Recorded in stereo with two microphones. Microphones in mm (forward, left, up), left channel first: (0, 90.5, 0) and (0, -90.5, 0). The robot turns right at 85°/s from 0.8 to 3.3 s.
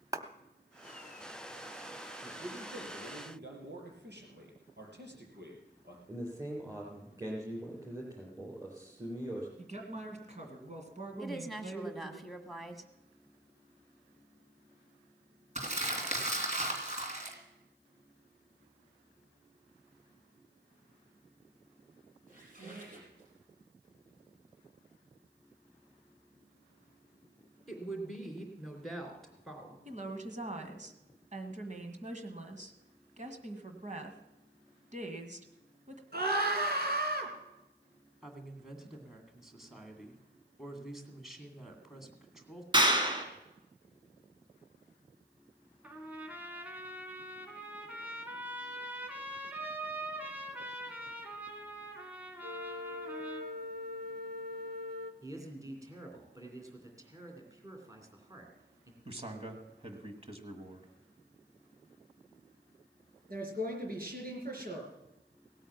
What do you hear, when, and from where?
0.1 s a clap: 20° right (ahead or behind), 0.8 m
2.2 s a man speaking: 170° right, 4 m; by 6.0 s 75° right, 4 m
6.1 s a man speaking: 20° right (ahead or behind), 3.5 m
9.6 s a man speaking: 40° right (ahead or behind), 2 m
11.2 s a woman speaking: centre (ahead or behind), 1.3 m
15.6 s crumpling: 40° right (ahead or behind), 2.5 m
22.3 s a squeak: 50° right (ahead or behind), 5 m
27.7 s a woman speaking: centre (ahead or behind), 3 m
29.9 s a woman speaking: 45° right (ahead or behind), 1.5 m
36.1 s a scream: 65° right (ahead or behind), 3 m
38.2 s a woman speaking: centre (ahead or behind), 2 m
42.7 s a clap: 25° right (ahead or behind), 2 m
45.8 s a trumpet: 10° right (ahead or behind), 2 m
52.4 s a flute: 65° right (ahead or behind), 0.7 m
55.2 s a man speaking: 20° right (ahead or behind), 3 m
59.0 s a man speaking: 35° right (ahead or behind), 1.4 m
63.3 s a woman speaking: 55° right (ahead or behind), 4 m